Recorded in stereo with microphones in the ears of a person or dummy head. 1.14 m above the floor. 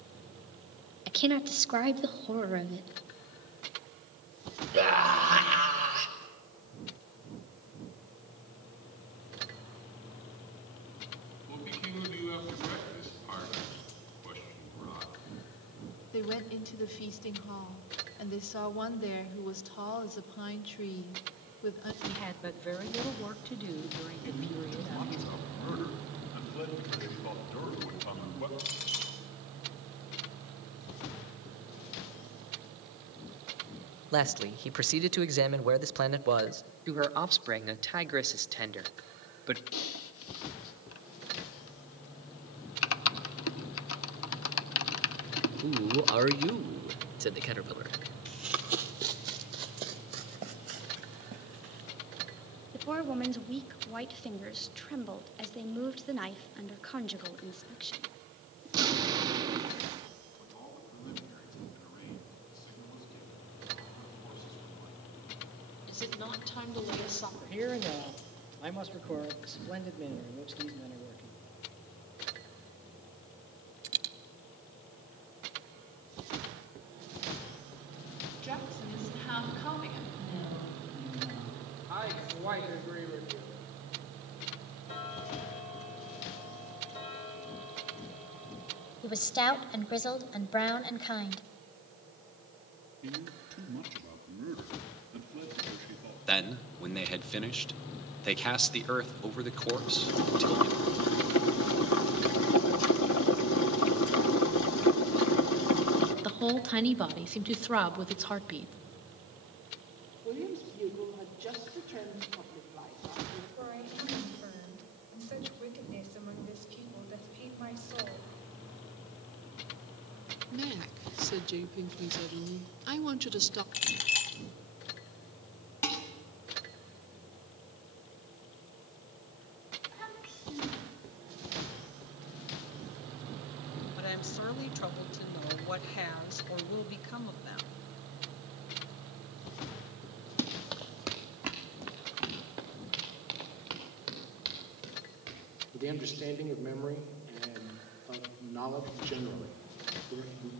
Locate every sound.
1.1 s a woman speaking: 25° right (ahead or behind), 1.1 m
4.7 s a scream: 40° right (ahead or behind), 2.5 m
11.5 s a man speaking: 10° left (ahead or behind), 9 m
16.1 s a woman speaking: 65° left (ahead or behind), 1.1 m
22.0 s a woman speaking: 10° left (ahead or behind), 1.6 m
24.2 s a man speaking: 65° left (ahead or behind), 4 m
28.6 s a clink: 40° left (ahead or behind), 5.5 m
34.1 s a man speaking: 75° right (ahead or behind), 0.5 m
36.9 s a man speaking: 20° right (ahead or behind), 0.8 m
39.7 s typing on a keyboard: 75° left (ahead or behind), 0.9 m
45.6 s a man speaking: 45° right (ahead or behind), 0.6 m
48.2 s running footsteps: centre (ahead or behind), 1.2 m; by 51.9 s 45° right (ahead or behind), 3.5 m
52.7 s a woman speaking: 5° left (ahead or behind), 1.1 m
58.6 s an explosion: 20° right (ahead or behind), 0.5 m
60.4 s a man speaking: 20° left (ahead or behind), 10 m
65.9 s a woman speaking: 30° left (ahead or behind), 3 m
67.4 s a man speaking: centre (ahead or behind), 1.3 m
73.8 s a dropped coin: 15° right (ahead or behind), 0.7 m
78.4 s a woman speaking: 5° left (ahead or behind), 8.5 m
80.2 s a man speaking: 15° left (ahead or behind), 9 m
81.9 s a woman speaking: 15° right (ahead or behind), 3.5 m
84.9 s ticking: 35° left (ahead or behind), 4.5 m
89.0 s a woman speaking: 20° left (ahead or behind), 0.9 m
93.0 s a man speaking: 60° right (ahead or behind), 2.5 m
96.3 s a man speaking: 5° left (ahead or behind), 1.0 m
99.7 s boiling: 85° left, 1.5 m
106.2 s a woman speaking: 5° right (ahead or behind), 1.3 m
110.2 s a woman speaking: 15° right (ahead or behind), 3 m
113.6 s a woman speaking: 35° right (ahead or behind), 5.5 m
120.5 s a woman speaking: 50° right (ahead or behind), 0.6 m
123.7 s a clink: 40° left (ahead or behind), 0.6 m
125.8 s dishes clattering: 15° left (ahead or behind), 5 m
129.9 s a child speaking: 5° left (ahead or behind), 6.5 m
134.0 s a woman speaking: 80° left, 0.9 m
140.4 s running footsteps: 15° left (ahead or behind), 2 m; by 145.6 s 30° right (ahead or behind), 9 m
145.7 s a man speaking: 10° right (ahead or behind), 3 m